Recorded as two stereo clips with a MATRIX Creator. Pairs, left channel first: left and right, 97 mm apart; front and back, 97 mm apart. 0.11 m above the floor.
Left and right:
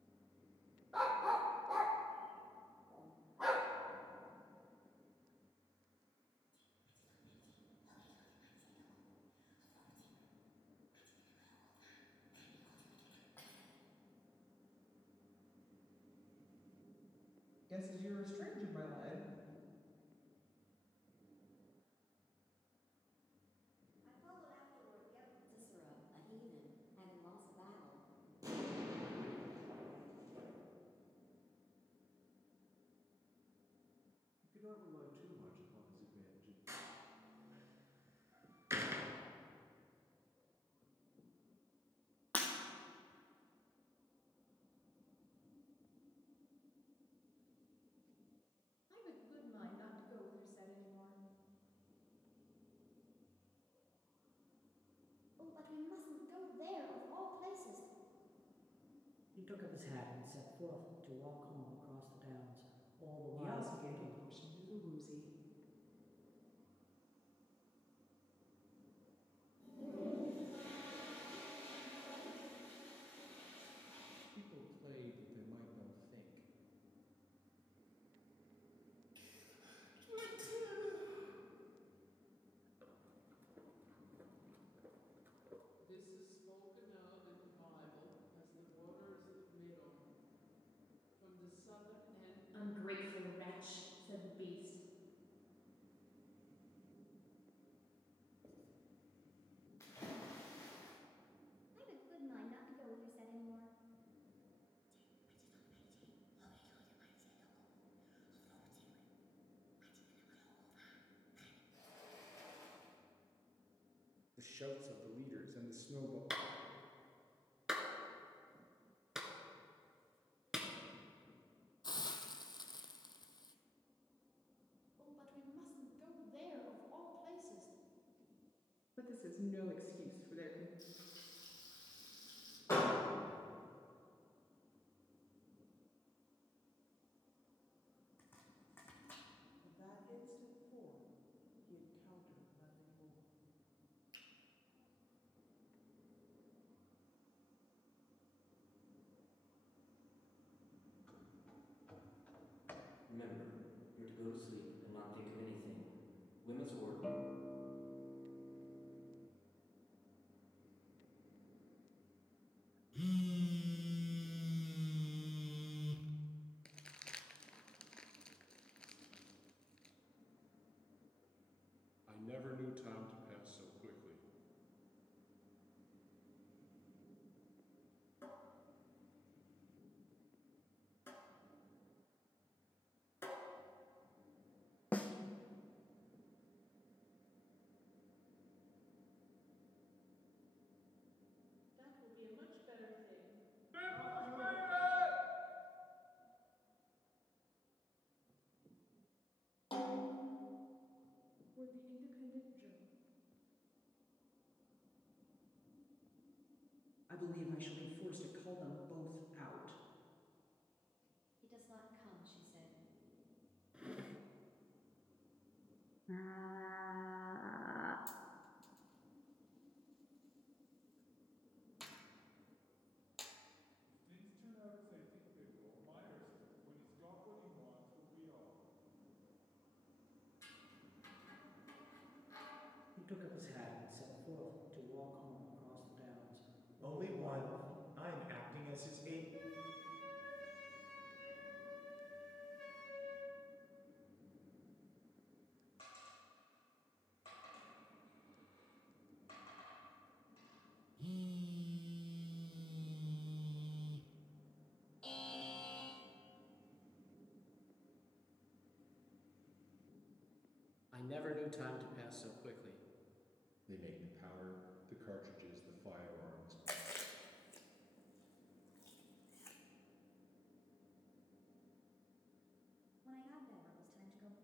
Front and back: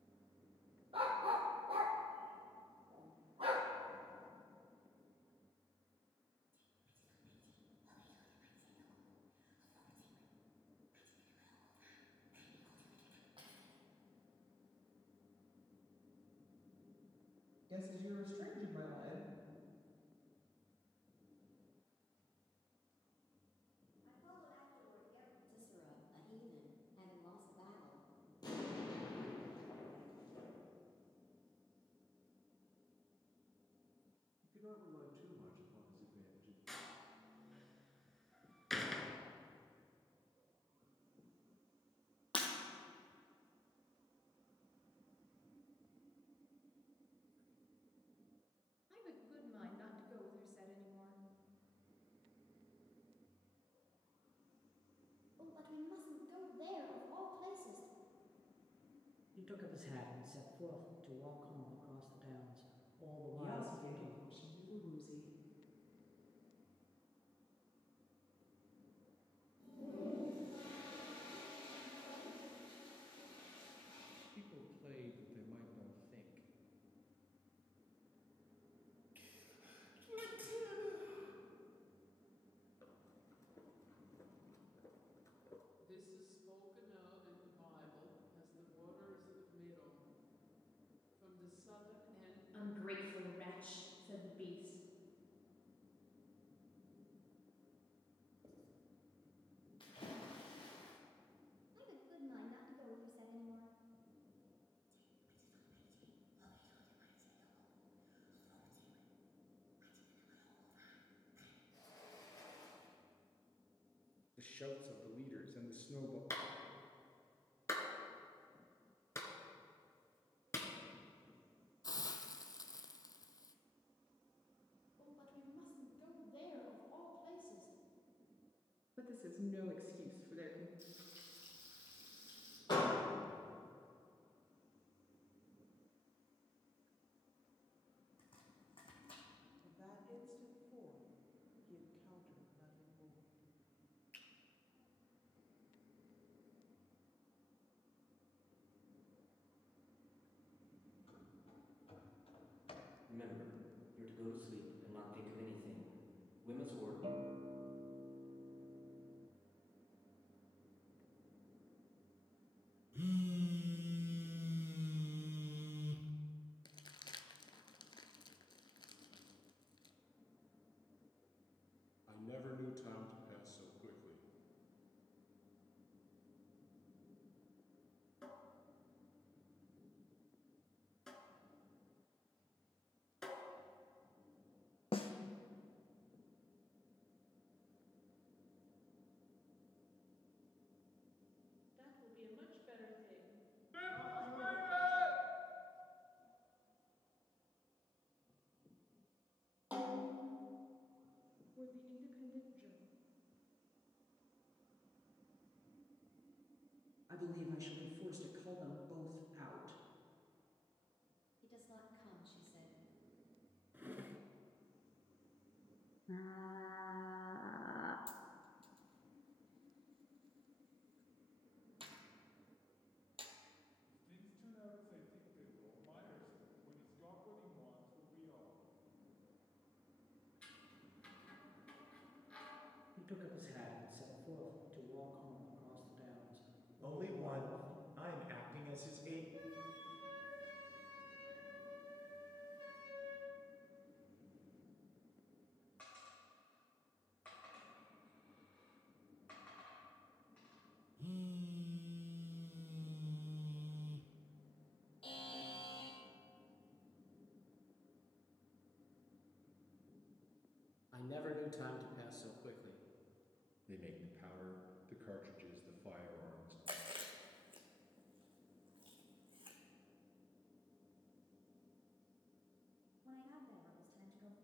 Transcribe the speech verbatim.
Guesses you're a stranger, my lad. I followed afterward, yep. Cicero, a heathen, having lost a battle. You cannot rely too much upon his advantages. Said anymore. Oh, but we mustn't go there, of all places. He took up his hat and set forth to walk home across the downs, all the while. He also gave a potion to the woozy. People played that they might not think. This is spoken of in the Bible as the waters of Merom. From the southern end. Ungrateful wretch, said the beast. I have a good mind not to go with your set anymore. The shouts of the leaders and the snowball. Oh, but we mustn't go there, of all places. But this is no excuse for their... That instant form, he encountered nothing more. Remember, you're to go to sleep and not think of anything. Women's work. I never knew time to pass so quickly. Be a much better thing. For the Independent Journal. I believe I shall be forced to call them both out. He does not come, she said. He took up his hat and set forth to walk home across the downs. Only one. I am acting as his aide. I never knew time to pass so quickly. They make the powder, the cartridges, the firearms.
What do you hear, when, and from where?
0.9 s a dog barking: 175° right, 1.6 m
6.5 s whispering: 115° left, 3.5 m
13.4 s cutlery clinking: 155° left, 2.5 m
17.7 s a woman speaking: 170° right, 3 m
24.0 s a woman speaking: 5° left, 3.5 m
25.5 s a woman speaking: 20° left, 3.5 m
28.4 s an explosion: 40° right, 2 m
34.4 s a man speaking: 145° right, 1.9 m
36.7 s a door slam: 85° right, 0.9 m
42.3 s breaking glass: 20° left, 1.8 m
48.9 s a woman speaking: 95° left, 1.9 m
55.4 s a woman speaking: 145° right, 3 m
59.4 s a man speaking: 115° right, 1.3 m
63.4 s a woman speaking: 5° left, 4 m
69.6 s a toilet flushing: 25° left, 3.5 m
74.3 s a man speaking: 110° right, 1.6 m
79.2 s a sneeze: 115° right, 2 m
82.8 s breathing: 35° right, 1.0 m
85.8 s a woman speaking: 95° left, 3.5 m
92.5 s a woman speaking: 70° left, 2.5 m
98.4 s writing: 140° right, 3.5 m
99.8 s a splash: 30° left, 3 m
101.8 s a woman speaking: 160° right, 2 m
104.9 s whispering: 175° left, 1.9 m
111.7 s a sliding door: 40° left, 2 m
114.4 s a man speaking: 65° right, 1.3 m
116.3 s a clap: 10° right, 1.6 m
121.8 s a hiss: 50° left, 0.6 m
125.0 s a woman speaking: 5° right, 3 m
129.0 s a woman speaking: 130° left, 1.2 m
130.8 s frying: 125° left, 2.5 m
132.7 s a door slam: 35° left, 3.5 m
138.2 s chopping: 20° left, 2.0 m
139.6 s a woman speaking: 85° left, 3 m
144.1 s a finger snap: 70° right, 1.5 m
151.1 s running footsteps: 10° left, 4 m; by 152.9 s 25° left, 1.4 m
153.1 s a man speaking: 110° left, 3 m
157.0 s a guitar: 175° left, 0.5 m
162.9 s a phone buzzing: 175° left, 0.7 m
166.7 s crumpling: 10° left, 0.5 m
172.1 s a man speaking: 20° right, 1.3 m
178.2 s a cupboard door: 75° left, 1.2 m
184.9 s a snare drum: 15° left, 0.9 m
191.8 s a woman speaking: 110° right, 3 m
193.7 s a shout: 60° right, 1.3 m
199.7 s a snare drum: 105° left, 2 m
201.6 s a woman speaking: 125° right, 1.4 m
207.1 s a woman speaking: 150° left, 1.7 m
211.4 s a woman speaking: 15° right, 3.5 m
213.7 s a drawer: 150° right, 0.6 m
216.1 s frying: 25° left, 0.6 m
218.1 s a dropped coin: straight behind, 1.0 m
223.9 s a man speaking: 70° right, 3 m
230.4 s scissors: 70° left, 1.9 m
233.0 s a man speaking: 130° right, 2.0 m
236.8 s a man speaking: 135° right, 1.4 m
239.3 s a flute: 175° left, 2.5 m
245.8 s a dropped coin: 75° left, 4 m
251.0 s a phone buzzing: 115° right, 0.5 m
255.0 s a buzzer: 10° left, 1.1 m
260.9 s a man speaking: 10° left, 1.3 m
263.7 s a man speaking: 120° right, 1.5 m
266.7 s chewing: 150° left, 1.3 m
273.0 s a woman speaking: 170° right, 1.8 m